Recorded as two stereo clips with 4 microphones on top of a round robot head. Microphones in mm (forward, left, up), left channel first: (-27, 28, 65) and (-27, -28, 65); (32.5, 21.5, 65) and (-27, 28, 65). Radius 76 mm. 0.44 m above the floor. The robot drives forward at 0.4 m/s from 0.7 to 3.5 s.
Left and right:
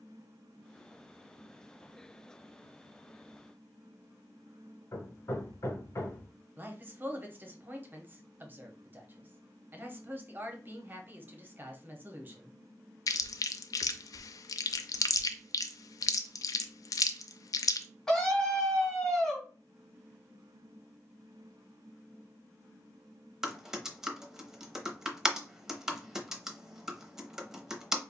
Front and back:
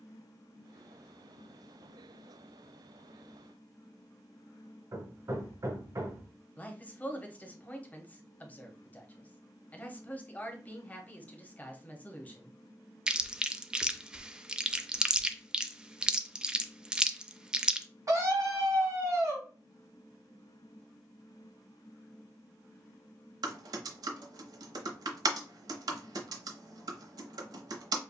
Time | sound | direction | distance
4.9 | hammering | 135° left | 0.9 m
6.6 | a man speaking | 55° right | 1.0 m
13.1 | chewing | 95° left | 0.5 m
18.1 | a scream | 165° left | 1.8 m
23.4 | typing on a keyboard | 170° right | 0.7 m